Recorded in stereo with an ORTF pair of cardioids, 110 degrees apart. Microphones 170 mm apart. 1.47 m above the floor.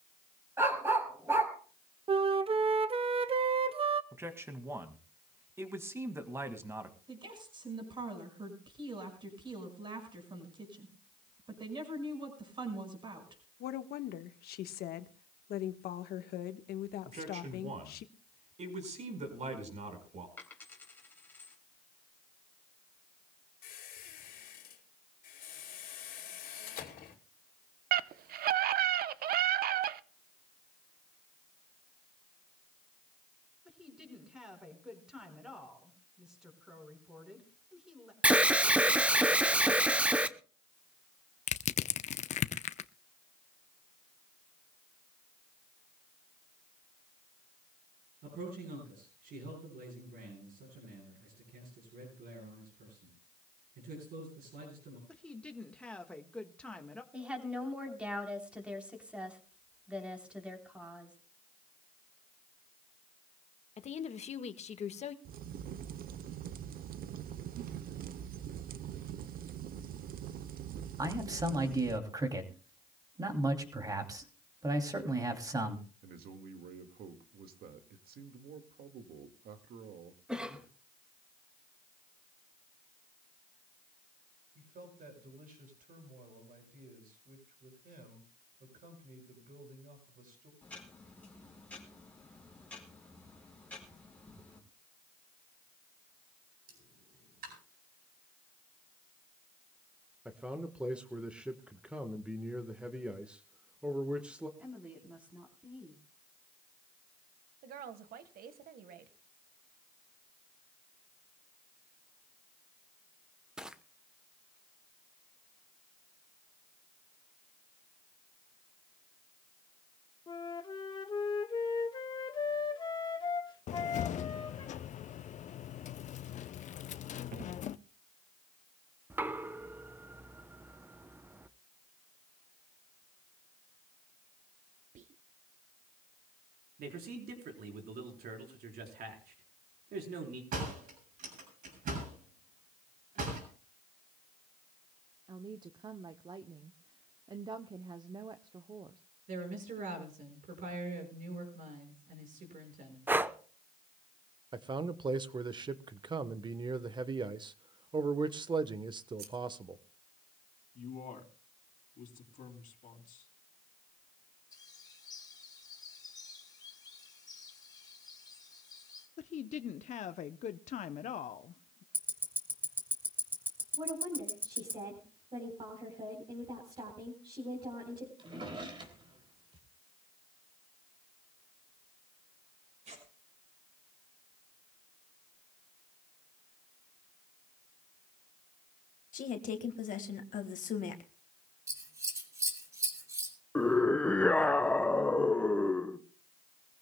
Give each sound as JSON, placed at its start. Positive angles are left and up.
{"t": 0.6, "sound": "a dog barking", "azimuth_deg": -15, "distance_m": 4.5}
{"t": 2.1, "sound": "a flute", "azimuth_deg": -35, "distance_m": 0.8}
{"t": 4.1, "sound": "a man speaking", "azimuth_deg": -15, "distance_m": 2.0}
{"t": 7.1, "sound": "a woman speaking", "azimuth_deg": -30, "distance_m": 5.5}
{"t": 13.6, "sound": "a woman speaking", "azimuth_deg": 70, "distance_m": 1.3}
{"t": 17.1, "sound": "a man speaking", "azimuth_deg": -45, "distance_m": 4.5}
{"t": 20.4, "sound": "a dropped coin", "azimuth_deg": 10, "distance_m": 3.5}
{"t": 23.6, "sound": "a squeak", "azimuth_deg": 60, "distance_m": 2.5}
{"t": 27.9, "sound": "a scream", "azimuth_deg": -65, "distance_m": 0.8}
{"t": 33.6, "sound": "a woman speaking", "azimuth_deg": -5, "distance_m": 5.0}
{"t": 38.2, "sound": "an alarm", "azimuth_deg": -5, "distance_m": 0.7}
{"t": 41.5, "sound": "crushing", "azimuth_deg": 45, "distance_m": 0.7}
{"t": 48.2, "sound": "a man speaking", "azimuth_deg": -70, "distance_m": 9.5}
{"t": 55.1, "sound": "a woman speaking", "azimuth_deg": 5, "distance_m": 1.5}
{"t": 57.1, "sound": "a woman speaking", "azimuth_deg": -5, "distance_m": 3.5}
{"t": 63.8, "sound": "a woman speaking", "azimuth_deg": 40, "distance_m": 1.5}
{"t": 65.2, "sound": "a crack", "azimuth_deg": -60, "distance_m": 0.7}
{"t": 71.0, "sound": "a man speaking", "azimuth_deg": -20, "distance_m": 2.5}
{"t": 76.0, "sound": "a man speaking", "azimuth_deg": -65, "distance_m": 1.9}
{"t": 80.3, "sound": "a cough", "azimuth_deg": -5, "distance_m": 1.9}
{"t": 84.5, "sound": "a man speaking", "azimuth_deg": -55, "distance_m": 8.5}
{"t": 90.6, "sound": "ticking", "azimuth_deg": 10, "distance_m": 4.5}
{"t": 96.7, "sound": "a pop", "azimuth_deg": -60, "distance_m": 9.5}
{"t": 100.2, "sound": "a man speaking", "azimuth_deg": -5, "distance_m": 1.3}
{"t": 104.6, "sound": "a woman speaking", "azimuth_deg": -10, "distance_m": 3.5}
{"t": 107.6, "sound": "a woman speaking", "azimuth_deg": -65, "distance_m": 1.5}
{"t": 113.6, "sound": "crushing", "azimuth_deg": -5, "distance_m": 0.9}
{"t": 120.3, "sound": "a flute", "azimuth_deg": 25, "distance_m": 1.4}
{"t": 123.7, "sound": "a cupboard door", "azimuth_deg": 45, "distance_m": 0.6}
{"t": 127.3, "sound": "a thud", "azimuth_deg": -70, "distance_m": 8.0}
{"t": 129.1, "sound": "knocking", "azimuth_deg": -10, "distance_m": 0.7}
{"t": 134.9, "sound": "whispering", "azimuth_deg": -50, "distance_m": 0.6}
{"t": 136.8, "sound": "a man speaking", "azimuth_deg": -65, "distance_m": 4.0}
{"t": 140.5, "sound": "a door slam", "azimuth_deg": -55, "distance_m": 7.5}
{"t": 145.3, "sound": "a woman speaking", "azimuth_deg": -25, "distance_m": 0.7}
{"t": 149.3, "sound": "a woman speaking", "azimuth_deg": -50, "distance_m": 5.5}
{"t": 153.1, "sound": "breathing", "azimuth_deg": -10, "distance_m": 0.8}
{"t": 154.5, "sound": "a man speaking", "azimuth_deg": -25, "distance_m": 1.1}
{"t": 159.2, "sound": "scissors", "azimuth_deg": -70, "distance_m": 2.0}
{"t": 160.8, "sound": "a man speaking", "azimuth_deg": 50, "distance_m": 3.0}
{"t": 164.5, "sound": "a bird", "azimuth_deg": 25, "distance_m": 3.5}
{"t": 169.2, "sound": "a woman speaking", "azimuth_deg": 45, "distance_m": 0.6}
{"t": 171.9, "sound": "ticking", "azimuth_deg": -10, "distance_m": 2.0}
{"t": 173.8, "sound": "a woman speaking", "azimuth_deg": -30, "distance_m": 4.5}
{"t": 178.2, "sound": "a drawer", "azimuth_deg": -30, "distance_m": 3.5}
{"t": 182.8, "sound": "tearing paper", "azimuth_deg": -45, "distance_m": 6.0}
{"t": 189.1, "sound": "a woman speaking", "azimuth_deg": 50, "distance_m": 1.7}
{"t": 191.7, "sound": "scissors", "azimuth_deg": -20, "distance_m": 2.5}
{"t": 193.6, "sound": "a scream", "azimuth_deg": 10, "distance_m": 1.1}